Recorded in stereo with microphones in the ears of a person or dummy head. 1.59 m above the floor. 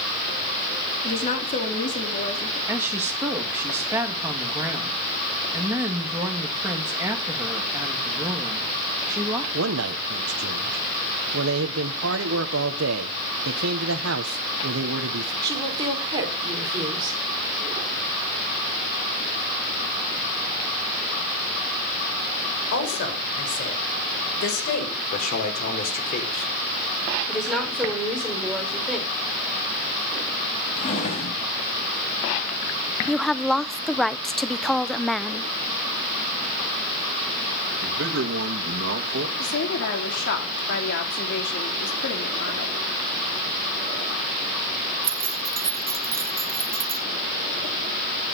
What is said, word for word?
It is not so unreasonable as it. As she spoke, she spat upon the ground, and then, drawing the prince after her out of the doorway, she locked. One night, Prince George, when they had been hard at work all day, they came to the house where they were to be. She will feel hurt if you refuse. Also, I said, the state. What shall I tell Mister Cates? It is not so unreasonable as you think. You have lost the right to be called a man. The bigger one, the mouthful. To say that I was shocked by the observation is putting it mild.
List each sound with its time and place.
1.0 s a woman speaking: 40° left (ahead or behind), 4 m
2.7 s a woman speaking: 15° right (ahead or behind), 2.5 m
9.5 s a man speaking: 85° right, 1.4 m
15.4 s a woman speaking: 20° right (ahead or behind), 5.5 m
22.7 s a woman speaking: 60° left (ahead or behind), 6 m
25.1 s a man speaking: 45° left (ahead or behind), 5 m
27.3 s a woman speaking: centre (ahead or behind), 5.5 m
30.8 s a drawer: 40° left (ahead or behind), 4 m
33.1 s a woman speaking: centre (ahead or behind), 0.7 m
37.8 s a man speaking: 65° right (ahead or behind), 2 m
39.4 s a woman speaking: 65° left (ahead or behind), 3 m
45.0 s keys jangling: 15° right (ahead or behind), 0.7 m